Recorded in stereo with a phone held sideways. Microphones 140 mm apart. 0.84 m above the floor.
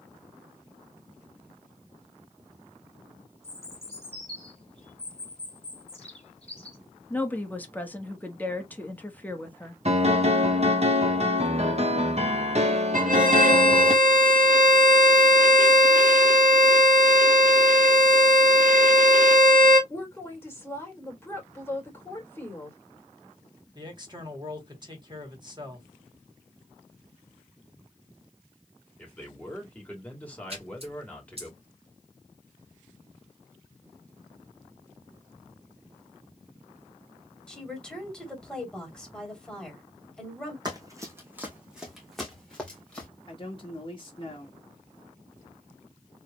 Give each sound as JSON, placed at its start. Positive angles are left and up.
{"t": 3.4, "sound": "a bird", "side_deg": 45, "distance_m": 2.5}
{"t": 7.1, "sound": "a woman speaking", "side_deg": 10, "distance_m": 1.2}
{"t": 9.8, "sound": "a piano", "side_deg": -50, "distance_m": 0.9}
{"t": 12.9, "sound": "a violin", "side_deg": -70, "distance_m": 1.2}
{"t": 19.9, "sound": "a woman speaking", "side_deg": 15, "distance_m": 3.0}
{"t": 23.8, "sound": "a man speaking", "side_deg": -30, "distance_m": 2.5}
{"t": 29.0, "sound": "a man speaking", "side_deg": 10, "distance_m": 2.5}
{"t": 30.5, "sound": "a splash", "side_deg": -45, "distance_m": 1.6}
{"t": 37.5, "sound": "a woman speaking", "side_deg": 5, "distance_m": 2.5}
{"t": 40.6, "sound": "running footsteps", "side_deg": -30, "distance_m": 1.8}
{"t": 43.3, "sound": "a man speaking", "side_deg": 35, "distance_m": 1.7}